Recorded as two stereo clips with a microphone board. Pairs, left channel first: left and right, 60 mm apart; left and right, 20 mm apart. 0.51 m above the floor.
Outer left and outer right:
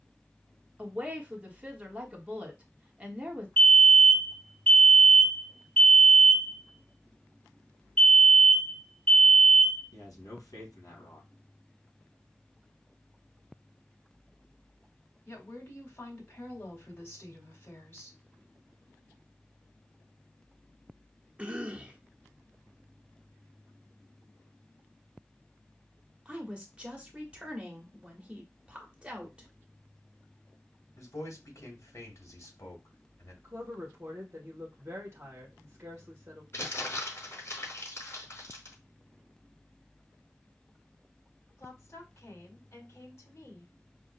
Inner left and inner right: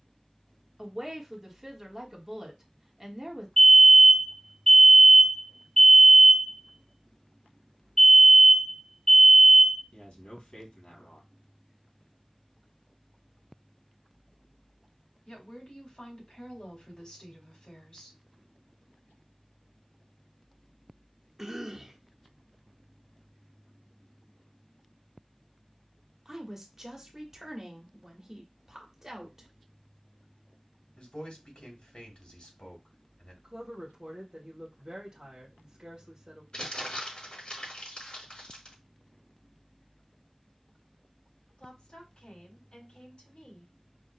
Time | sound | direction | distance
0.8 | a woman speaking | 20° right (ahead or behind) | 1.3 m
3.6 | a fire alarm | 25° left (ahead or behind) | 2.5 m
9.9 | a man speaking | 70° left (ahead or behind) | 3.5 m
15.2 | a woman speaking | 40° left (ahead or behind) | 3 m
21.4 | a cough | 20° right (ahead or behind) | 0.9 m
26.2 | a woman speaking | 20° right (ahead or behind) | 1.5 m
31.0 | a man speaking | 55° left (ahead or behind) | 2 m
33.4 | a woman speaking | 35° right (ahead or behind) | 1.0 m
36.5 | crumpling | 45° left (ahead or behind) | 3.5 m
41.6 | a woman speaking | 50° left (ahead or behind) | 4 m